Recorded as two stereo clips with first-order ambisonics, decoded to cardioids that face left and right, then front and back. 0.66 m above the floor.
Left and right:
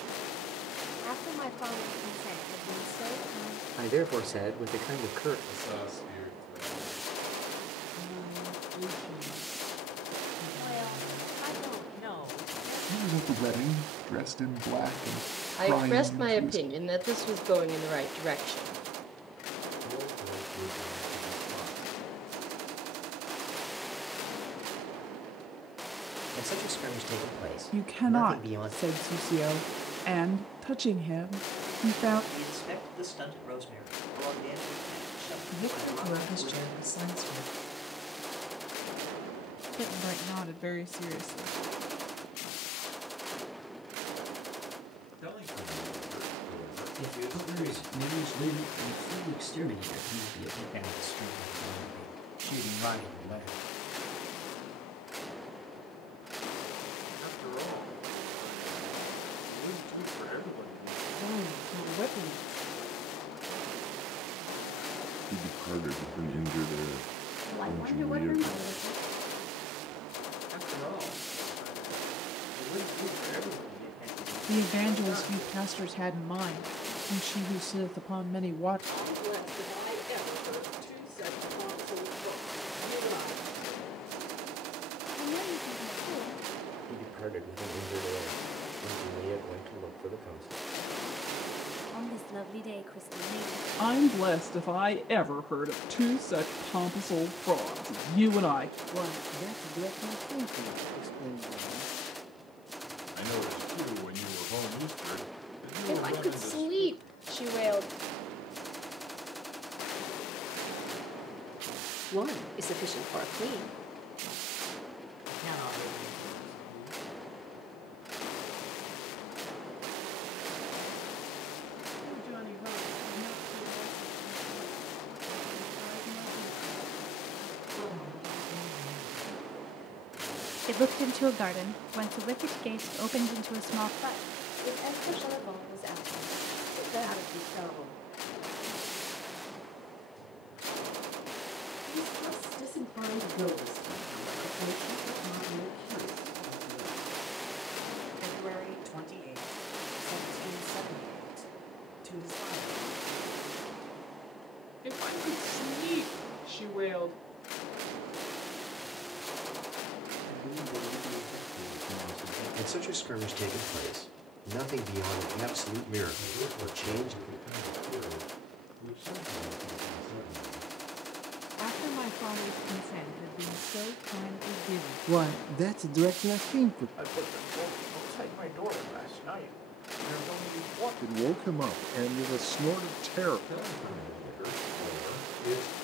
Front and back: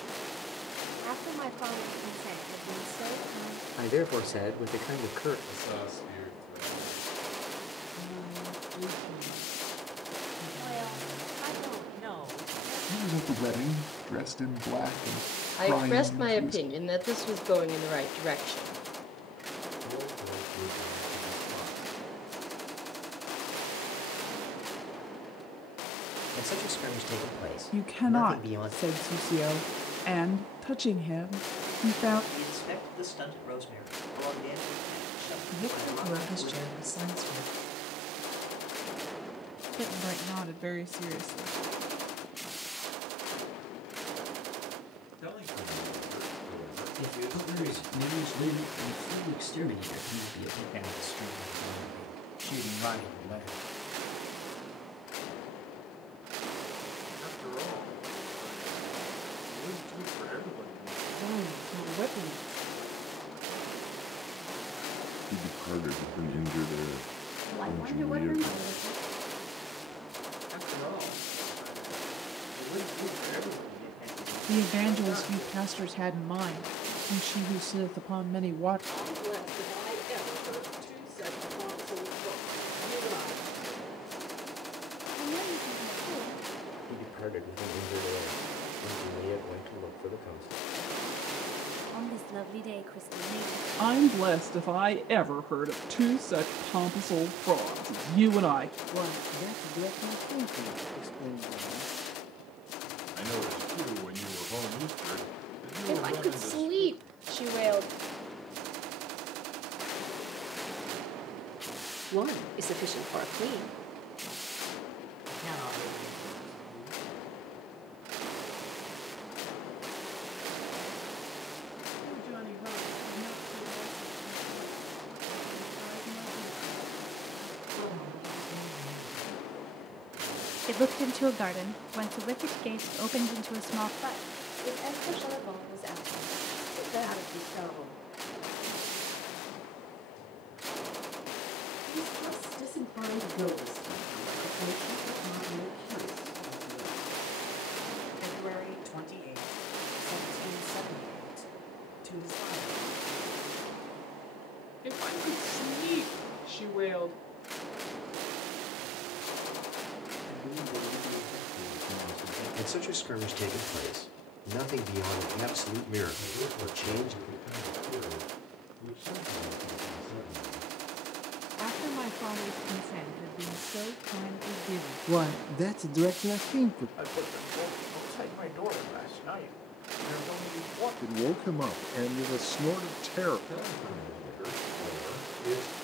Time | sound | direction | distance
1.0 | a woman speaking | 140° left | 1.4 m
3.8 | a man speaking | 25° right | 1.0 m
5.5 | a man speaking | 15° left | 10 m
7.9 | a woman speaking | 50° left | 8 m
10.6 | a woman speaking | 110° left | 3 m
12.9 | a man speaking | 65° right | 1.0 m
15.6 | a woman speaking | 40° right | 1.2 m
19.8 | a man speaking | 15° left | 5.5 m
26.4 | a man speaking | 25° right | 1.4 m
27.7 | a woman speaking | 55° right | 0.8 m
32.3 | a man speaking | 20° left | 5.5 m
35.5 | a woman speaking | 85° left | 4.5 m
39.8 | a woman speaking | 100° left | 0.9 m
45.2 | a man speaking | 30° left | 9 m
47.0 | a man speaking | straight ahead | 9 m
50.7 | a man speaking | 50° left | 2.5 m
57.2 | a man speaking | 80° left | 6 m
61.2 | a woman speaking | 130° left | 1.9 m
65.3 | a man speaking | straight ahead | 0.9 m
67.5 | a woman speaking | 75° left | 4 m
70.5 | a man speaking | 40° left | 7 m
74.5 | a woman speaking | 160° left | 0.8 m
78.9 | a woman speaking | 65° left | 8 m
85.2 | a woman speaking | 75° left | 0.7 m
86.9 | a man speaking | 5° right | 1.8 m
91.9 | a woman speaking | 175° left | 1.1 m
93.8 | a woman speaking | 155° left | 0.6 m
98.9 | a man speaking | 5° left | 0.9 m
103.2 | a man speaking | 90° left | 3 m
105.9 | a woman speaking | 155° left | 1.3 m
112.1 | a woman speaking | 175° left | 1.3 m
115.3 | a man speaking | 75° left | 4.5 m
122.0 | a woman speaking | 45° left | 9.5 m
127.7 | a woman speaking | 5° right | 6.5 m
130.7 | a woman speaking | 105° right | 0.6 m
134.0 | a woman speaking | 70° left | 3.5 m
136.5 | a woman speaking | 35° left | 2.5 m
141.9 | a woman speaking | 40° left | 6.5 m
148.2 | a man speaking | straight ahead | 4.5 m
154.8 | a woman speaking | 35° left | 4 m
160.3 | a man speaking | 35° left | 5.5 m
162.6 | a man speaking | 5° left | 1.7 m
166.2 | a man speaking | 10° left | 8.5 m
171.6 | a woman speaking | 105° left | 0.8 m
175.1 | a man speaking | 90° right | 0.6 m
177.0 | a man speaking | 15° left | 3.5 m
181.0 | a man speaking | 65° right | 0.5 m
183.5 | a man speaking | 85° left | 7 m